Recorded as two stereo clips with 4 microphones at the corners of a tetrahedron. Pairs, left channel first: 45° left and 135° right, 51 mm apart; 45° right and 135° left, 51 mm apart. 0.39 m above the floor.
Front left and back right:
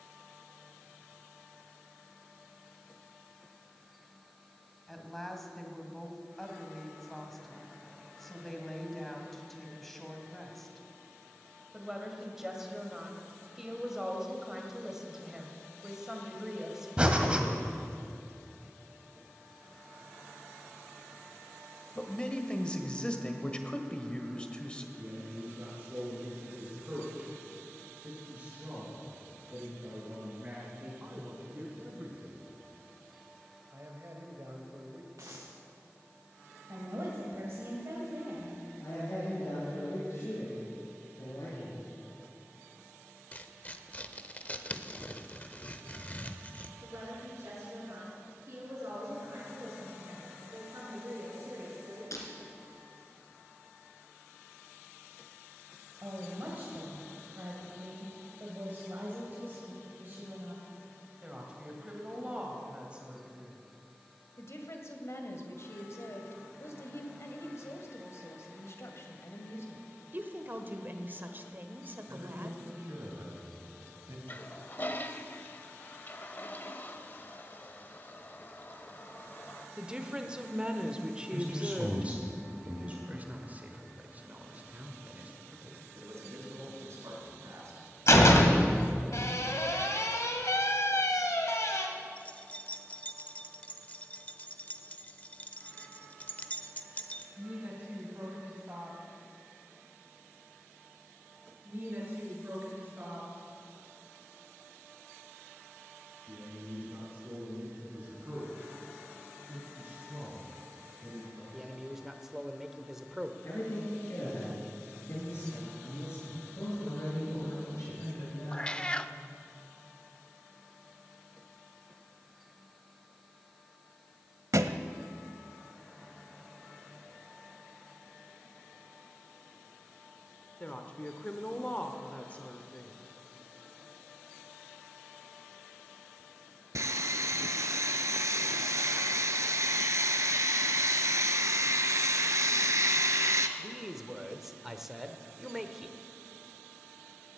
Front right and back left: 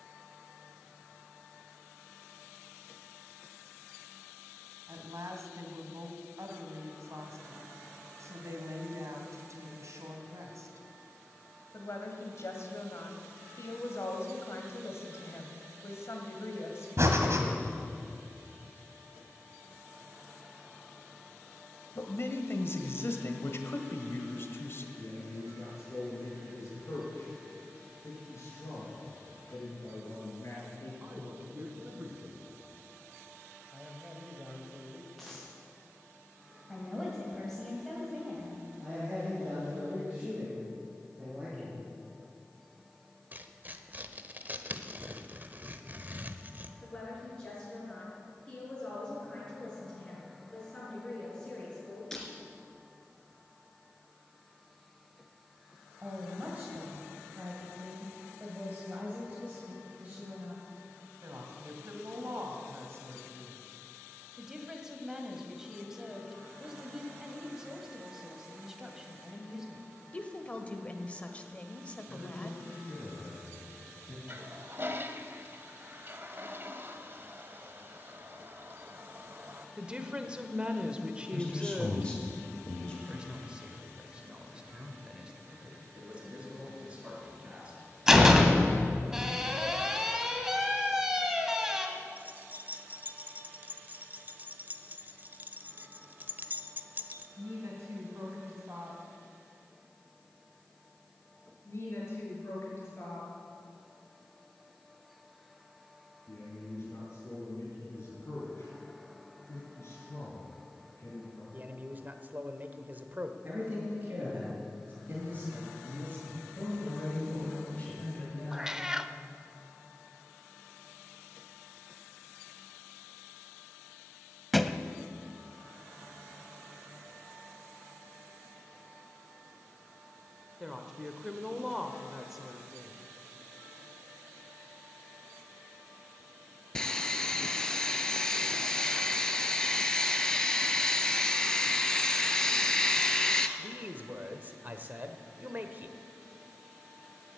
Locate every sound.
4.9 s a woman speaking: 130° left, 2 m
11.7 s a woman speaking: 55° right, 2.5 m
17.0 s breathing: 155° left, 1.7 m
21.9 s a man speaking: 20° right, 1.5 m
25.0 s a man speaking: 80° right, 5 m
31.0 s a man speaking: straight behind, 3 m
33.7 s a man speaking: 145° right, 1.6 m
35.2 s a dropped coin: 135° right, 3.5 m
36.7 s a woman speaking: 130° right, 2.5 m
38.8 s a man speaking: 60° left, 7 m
43.3 s tearing paper: 95° left, 0.8 m
46.8 s a woman speaking: 120° right, 6 m
52.1 s breaking glass: 35° left, 3 m
56.0 s a woman speaking: 170° right, 2.5 m
61.2 s a woman speaking: 160° left, 2.5 m
64.4 s a woman speaking: 55° left, 2.0 m
70.1 s a woman speaking: 105° right, 1.2 m
72.1 s a man speaking: 135° right, 3 m
74.3 s a toilet flushing: 95° left, 0.8 m
79.8 s a woman speaking: straight behind, 1.1 m
81.3 s a man speaking: 95° right, 1.6 m
83.1 s a man speaking: 165° right, 1.7 m
85.9 s a man speaking: 155° right, 5.5 m
88.1 s a door slam: 55° left, 1.7 m
92.2 s keys jangling: 100° left, 0.7 m
97.4 s a woman speaking: straight behind, 2 m
101.7 s a woman speaking: 85° right, 6 m
106.3 s a man speaking: 80° right, 6 m
111.5 s a man speaking: 150° left, 1.0 m
113.4 s a man speaking: 80° left, 7 m
116.5 s a woman speaking: 20° left, 6 m
118.5 s a cat meowing: 80° left, 0.5 m
124.5 s a thud: 135° right, 0.6 m
130.6 s a woman speaking: 60° left, 0.9 m
136.8 s sawing: 120° right, 0.9 m
143.6 s a man speaking: 150° left, 1.0 m